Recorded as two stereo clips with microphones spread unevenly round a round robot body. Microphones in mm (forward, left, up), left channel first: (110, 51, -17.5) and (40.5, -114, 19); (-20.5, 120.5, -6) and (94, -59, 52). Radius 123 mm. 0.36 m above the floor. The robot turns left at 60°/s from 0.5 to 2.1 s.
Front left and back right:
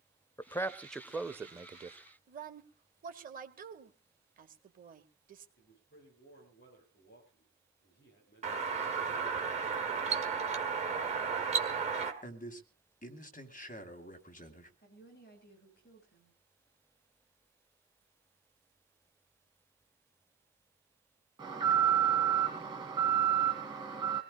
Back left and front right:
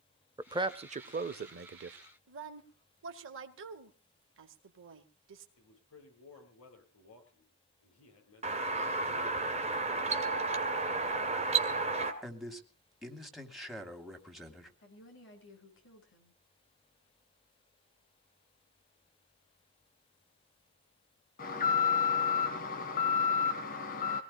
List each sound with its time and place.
0.4 s a man speaking: 25° left, 1.0 m; by 2.0 s 60° right, 1.0 m
2.3 s a woman speaking: 80° right, 1.9 m
5.6 s a man speaking: 115° left, 7.5 m
8.4 s a doorbell: 115° right, 1.8 m
12.2 s a man speaking: 40° left, 2.5 m
14.8 s a woman speaking: 115° left, 5.5 m
21.4 s an alarm: 170° left, 1.9 m